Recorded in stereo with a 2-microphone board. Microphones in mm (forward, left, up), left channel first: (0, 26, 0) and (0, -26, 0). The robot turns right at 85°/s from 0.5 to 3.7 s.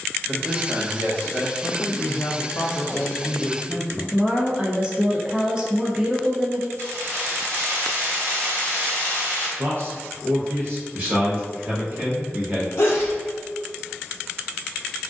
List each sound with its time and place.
0.3 s a man speaking: 110° right, 0.9 m; by 1.5 s 25° right, 0.9 m
1.6 s a man speaking: straight ahead, 0.6 m; by 4.0 s straight behind, 0.6 m
4.1 s a woman speaking: 15° right (ahead or behind), 0.5 m
6.8 s keys jangling: 85° right, 1.4 m
9.6 s a man speaking: 55° right (ahead or behind), 0.7 m
10.9 s a man speaking: 35° right (ahead or behind), 1.5 m
12.8 s a sneeze: 70° left (ahead or behind), 0.8 m